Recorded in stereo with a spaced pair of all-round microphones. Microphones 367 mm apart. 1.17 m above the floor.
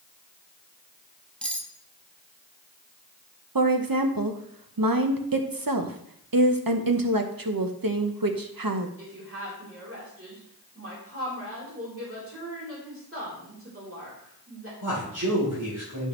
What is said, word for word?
For example, mind itself is an intellectual thing which has. If you have me arrested, my comrades will give a turn of his thumb to the lark. That By Jove, he exclaimed.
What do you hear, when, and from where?
1.4 s cutlery clinking: 5° left (ahead or behind), 0.7 m
3.5 s a woman speaking: 60° right (ahead or behind), 0.9 m
9.0 s a woman speaking: 35° right (ahead or behind), 3 m
14.8 s a man speaking: 50° right (ahead or behind), 3.5 m